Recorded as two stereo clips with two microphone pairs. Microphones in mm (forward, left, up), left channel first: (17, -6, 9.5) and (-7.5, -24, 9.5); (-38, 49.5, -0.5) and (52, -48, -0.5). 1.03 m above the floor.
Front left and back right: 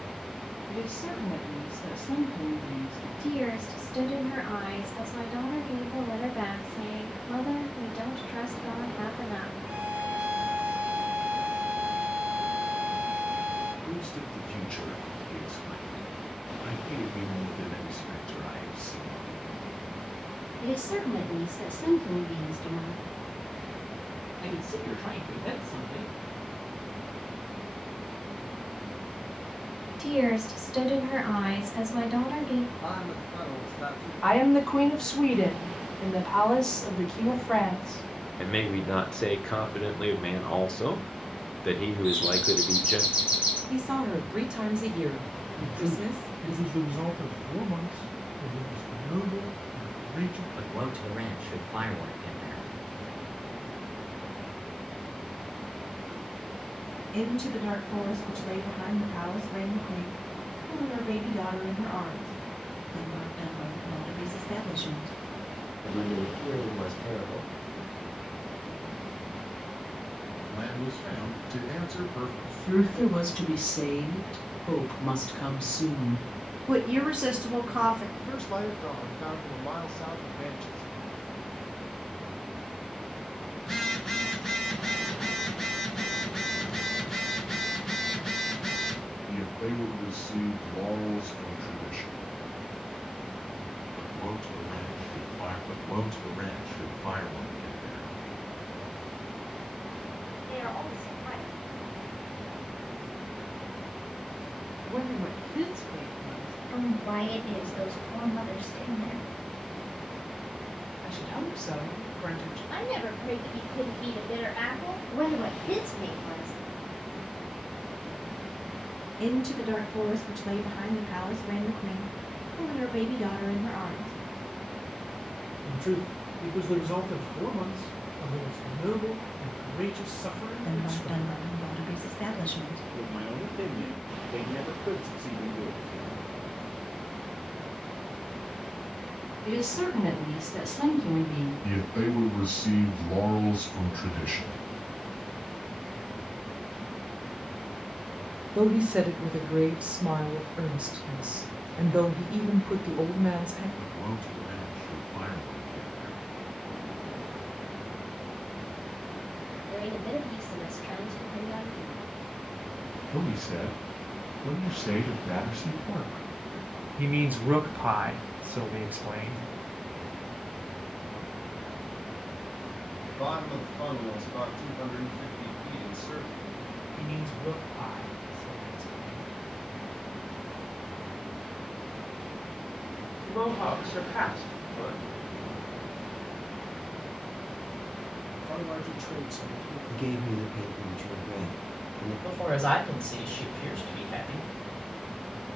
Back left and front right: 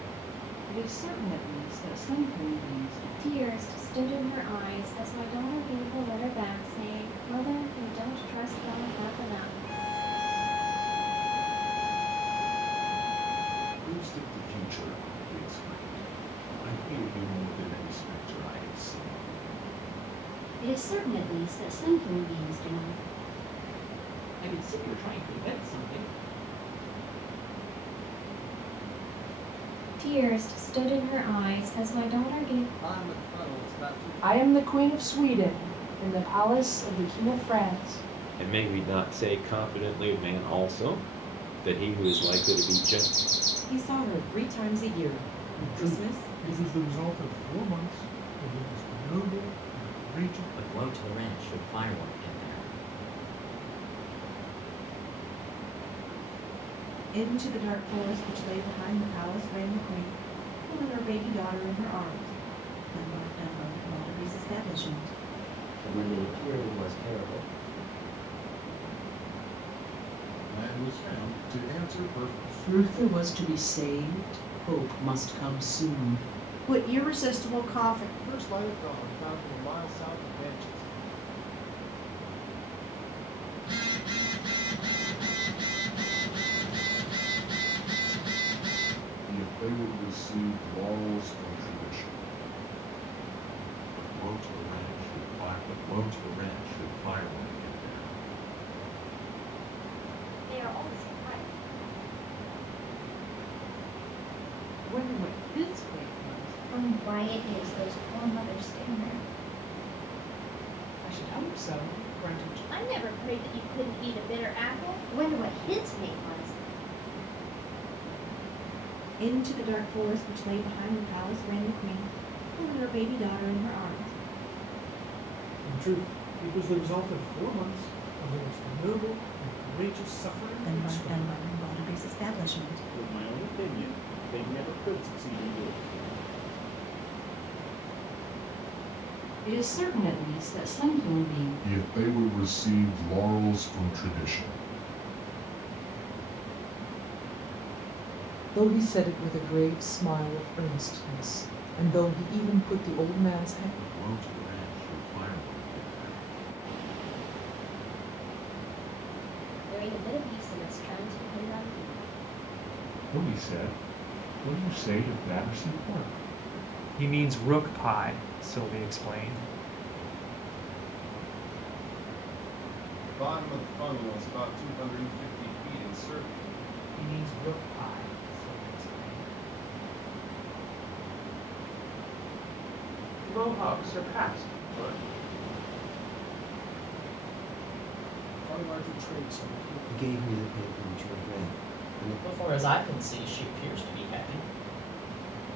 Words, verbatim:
We certainly at least at some point used it. Tears stood in her eyes as my daughter gave the letter back, saying, "Mother, we don't trust God half enough." Acoustic the future, he exclaimed. I hated you more than any spectre I have seen. It is certain at least that some can be used, Mom. I can see you're trying to invent something. Tears stood in her eyes as my daughter gave... I am the Queen of Sweden, in the palace of the King of France. And may we not say confidently of man also, that he who is likely to be gentle... We saw her three times a year, at Christmas. It was the result of four months of the most noble and courageous... A blow to the ranch should firework get there. Into the dark forest which lay behind the palace ran the queen, holding her baby daughter in her arms, unmarked down by Maltby's establishment. And when they appeared in West Terrible, land was found to answer purpose. Truth there was to be saved, hope must come soon. What irresistible coughing. First lighted dog found from a mile south of Manchester. They will receive laws and tradition. The blow to the ranch should fire. The blow to the ranch should firework get there. They are always so quiet. I wonder what his fate was. How quiet is those poor mothers sitting there. I should hope so, grunted. I never prayed that you couldn't eat a bitter apple. I wonder what his fate was. Into the dark forest which lay behind the palace ran the queen, holding her baby daughter in her arms. In truth, it was the result of four months of the most noble and courageous suffering and marked down by Maltby's establishment. With my own opinion, they never could succeed in war. It is certain at least that some human being... Yet they will receive laurels from tradition. Though he said it with a grave smile of earnestness, and though he even put the old man's hand... The blow to the ranch should firework get there. There ain't a bit of use in us trying to depend on you. Though he said, what do you say to Battersea Park? He means rook pie, Sylvie explained. The bottom of the funnel is about two hundred fifty feet in circle. He means rook pie. Mohawks are past, but... How large a trade some people gave me the paper which you had read. So far as I can see, she appears to be happy.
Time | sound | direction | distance
0.7 | a woman speaking | 25° left | 0.7 m
3.2 | a woman speaking | 15° right | 0.9 m
9.7 | a violin | 140° right | 0.5 m
13.8 | a man speaking | 15° left | 0.9 m
20.6 | a woman speaking | 5° left | 1.9 m
24.4 | a man speaking | 50° right | 1.1 m
30.0 | a woman speaking | 65° right | 0.9 m
32.7 | a man speaking | 80° left | 1.1 m
34.2 | a woman speaking | 20° right | 0.7 m
38.4 | a man speaking | 30° right | 0.5 m
42.0 | a doorbell | 175° right | 1.1 m
43.7 | a woman speaking | 155° left | 0.7 m
45.6 | a man speaking | 125° right | 0.6 m
50.6 | a man speaking | 165° left | 0.8 m
57.1 | a woman speaking | 30° right | 1.7 m
62.9 | a woman speaking | 15° right | 0.8 m
65.8 | a man speaking | 25° right | 1.5 m
70.3 | a man speaking | 115° left | 1.1 m
72.5 | a woman speaking | 20° right | 1.5 m
76.7 | a woman speaking | 165° left | 0.6 m
78.2 | a man speaking | 90° left | 0.6 m
83.6 | a phone buzzing | 35° right | 0.5 m
89.3 | a man speaking | 20° left | 1.0 m
94.0 | a man speaking | 20° right | 0.9 m
95.7 | a man speaking | 30° right | 1.6 m
100.5 | a woman speaking | 5° right | 1.8 m
104.8 | a woman speaking | 120° right | 0.6 m
106.7 | a woman speaking | 45° left | 1.5 m
111.0 | a woman speaking | 100° left | 1.4 m
112.7 | a woman speaking | 65° left | 1.1 m
115.1 | a woman speaking | 35° left | 1.7 m
119.2 | a woman speaking | 40° right | 1.3 m
125.7 | a man speaking | 40° right | 0.7 m
130.6 | a woman speaking | 60° left | 0.6 m
132.9 | a man speaking | 165° left | 0.6 m
139.4 | a woman speaking | 115° left | 1.1 m
141.6 | a man speaking | 20° left | 2 m
148.6 | a woman speaking | straight behind | 0.6 m
153.8 | a man speaking | 20° left | 2 m
159.7 | a woman speaking | 60° left | 0.6 m
163.1 | a man speaking | 50° right | 1.2 m
167.0 | a man speaking | 135° right | 0.6 m
173.1 | a man speaking | 40° left | 1.7 m
176.9 | a man speaking | 25° left | 2 m
183.2 | a woman speaking | 25° left | 1.9 m
188.3 | a man speaking | 115° left | 0.9 m
189.9 | a man speaking | 30° left | 0.6 m
192.2 | a woman speaking | 90° left | 1.4 m